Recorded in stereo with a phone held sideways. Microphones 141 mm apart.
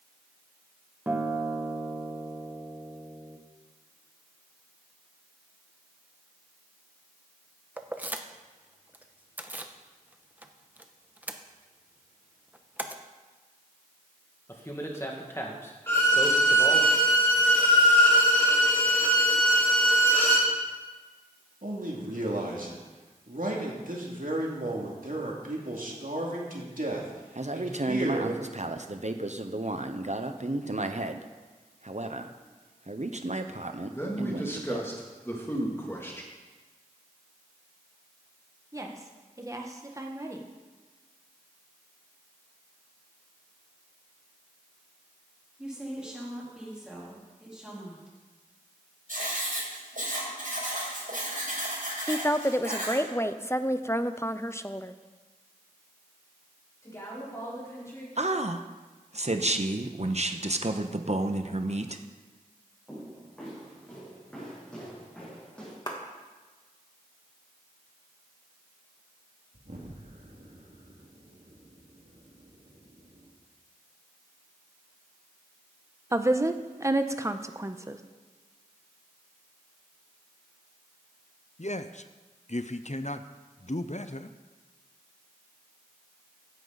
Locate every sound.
1.1 s a guitar: 15° right (ahead or behind), 1.0 m
7.8 s keys jangling: 10° right (ahead or behind), 0.8 m
14.5 s a man speaking: 20° left (ahead or behind), 2 m
15.9 s a violin: 15° left (ahead or behind), 2.5 m
21.6 s a man speaking: 75° right (ahead or behind), 2.5 m
27.4 s a man speaking: 55° right (ahead or behind), 0.8 m
33.9 s a man speaking: 15° left (ahead or behind), 2.5 m
38.7 s a woman speaking: 25° right (ahead or behind), 1.5 m
45.6 s a woman speaking: 5° right (ahead or behind), 4 m
49.1 s writing: 75° right (ahead or behind), 5.5 m
52.1 s a woman speaking: 20° left (ahead or behind), 0.6 m
56.8 s a woman speaking: 20° left (ahead or behind), 4.5 m
58.2 s a man speaking: 50° right (ahead or behind), 0.9 m
62.9 s footsteps: 10° left (ahead or behind), 6 m; by 65.8 s 5° left (ahead or behind), 4.5 m
65.9 s a clap: 30° left (ahead or behind), 1.7 m
69.5 s an explosion: 65° right (ahead or behind), 2.5 m
76.1 s a woman speaking: 20° right (ahead or behind), 0.7 m
81.6 s a man speaking: 55° left (ahead or behind), 0.5 m